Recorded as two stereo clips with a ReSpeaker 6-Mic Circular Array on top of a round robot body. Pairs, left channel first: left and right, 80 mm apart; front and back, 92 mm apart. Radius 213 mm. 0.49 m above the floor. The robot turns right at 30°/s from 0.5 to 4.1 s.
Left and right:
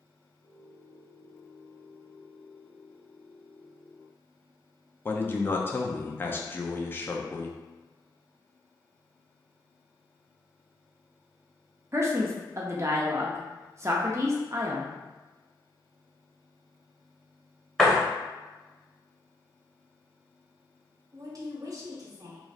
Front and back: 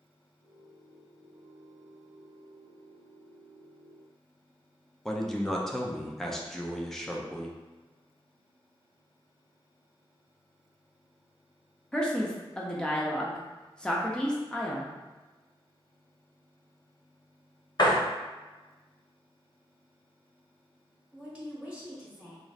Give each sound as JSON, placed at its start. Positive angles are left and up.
{"t": 5.0, "sound": "a man speaking", "azimuth_deg": 80, "distance_m": 0.7}
{"t": 11.9, "sound": "a man speaking", "azimuth_deg": -75, "distance_m": 0.7}
{"t": 17.8, "sound": "a door slam", "azimuth_deg": 10, "distance_m": 0.9}
{"t": 21.1, "sound": "a woman speaking", "azimuth_deg": -105, "distance_m": 1.1}